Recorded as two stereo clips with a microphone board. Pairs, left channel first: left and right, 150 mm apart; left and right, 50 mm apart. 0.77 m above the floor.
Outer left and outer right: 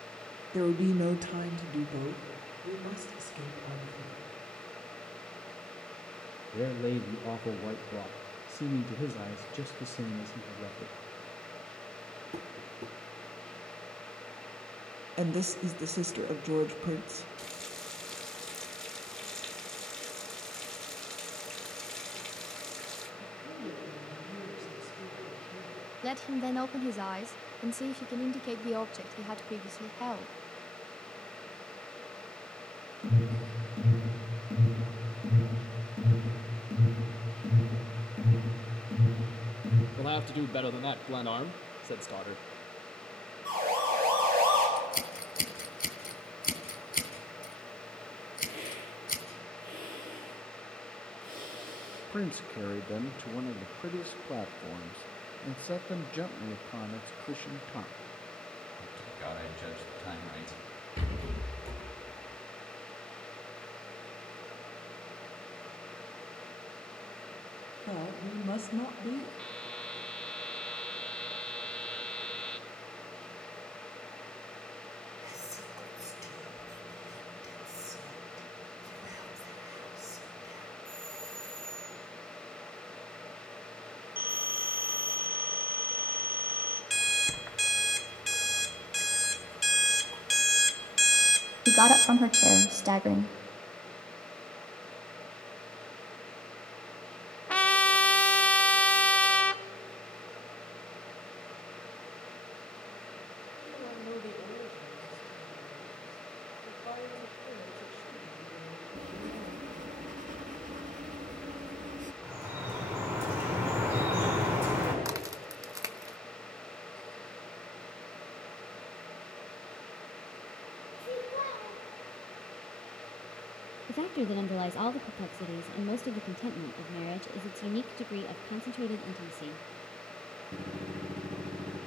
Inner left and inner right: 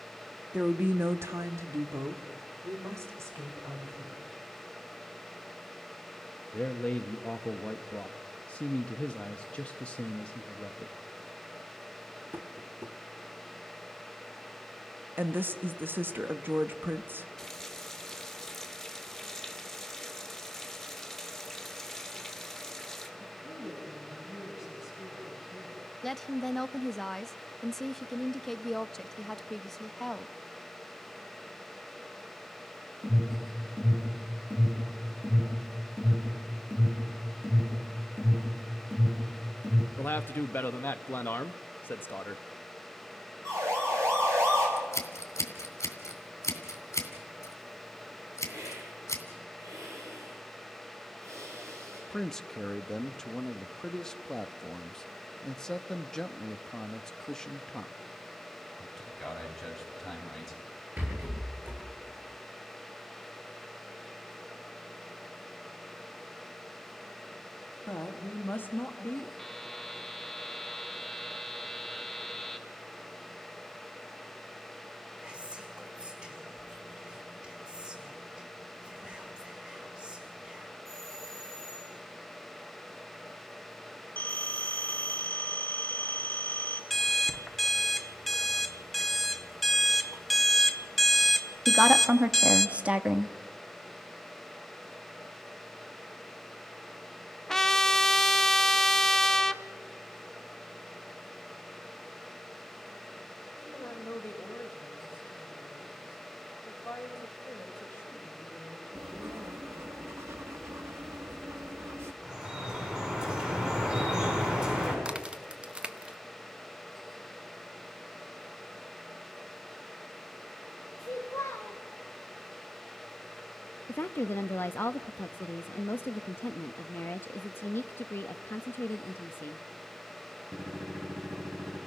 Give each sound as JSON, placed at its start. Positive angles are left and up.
{"t": 0.5, "sound": "a woman speaking", "side_deg": -20, "distance_m": 1.1}
{"t": 6.5, "sound": "a man speaking", "side_deg": 20, "distance_m": 1.0}
{"t": 12.3, "sound": "tapping", "side_deg": -45, "distance_m": 0.9}
{"t": 15.2, "sound": "a woman speaking", "side_deg": -45, "distance_m": 1.0}
{"t": 17.4, "sound": "a running tap", "side_deg": 5, "distance_m": 1.7}
{"t": 23.2, "sound": "a woman speaking", "side_deg": -15, "distance_m": 5.5}
{"t": 26.0, "sound": "a woman speaking", "side_deg": 5, "distance_m": 0.5}
{"t": 33.0, "sound": "an alarm", "side_deg": -40, "distance_m": 5.5}
{"t": 40.0, "sound": "a man speaking", "side_deg": 40, "distance_m": 0.8}
{"t": 43.5, "sound": "a siren", "side_deg": -80, "distance_m": 7.0}
{"t": 44.8, "sound": "scissors", "side_deg": 70, "distance_m": 2.5}
{"t": 48.5, "sound": "a hiss", "side_deg": -75, "distance_m": 9.5}
{"t": 52.1, "sound": "a man speaking", "side_deg": 10, "distance_m": 0.7}
{"t": 58.8, "sound": "a man speaking", "side_deg": 5, "distance_m": 4.5}
{"t": 61.0, "sound": "a rattle", "side_deg": -40, "distance_m": 9.0}
{"t": 67.9, "sound": "a woman speaking", "side_deg": 40, "distance_m": 1.6}
{"t": 69.4, "sound": "a buzzer", "side_deg": 10, "distance_m": 1.1}
{"t": 75.2, "sound": "whispering", "side_deg": -20, "distance_m": 4.0}
{"t": 80.8, "sound": "a doorbell", "side_deg": -65, "distance_m": 9.0}
{"t": 84.2, "sound": "a phone ringing", "side_deg": 35, "distance_m": 1.8}
{"t": 86.9, "sound": "an alarm clock", "side_deg": 0, "distance_m": 0.9}
{"t": 91.7, "sound": "a woman speaking", "side_deg": -25, "distance_m": 1.1}
{"t": 97.5, "sound": "a trumpet", "side_deg": 10, "distance_m": 0.8}
{"t": 103.5, "sound": "a woman speaking", "side_deg": 45, "distance_m": 3.0}
{"t": 109.0, "sound": "writing", "side_deg": -60, "distance_m": 1.0}
{"t": 112.2, "sound": "dripping", "side_deg": -20, "distance_m": 7.0}
{"t": 115.0, "sound": "a crack", "side_deg": -20, "distance_m": 1.1}
{"t": 121.0, "sound": "a child speaking", "side_deg": 60, "distance_m": 2.0}
{"t": 123.9, "sound": "a woman speaking", "side_deg": 45, "distance_m": 0.6}
{"t": 130.5, "sound": "a gunshot", "side_deg": -60, "distance_m": 7.0}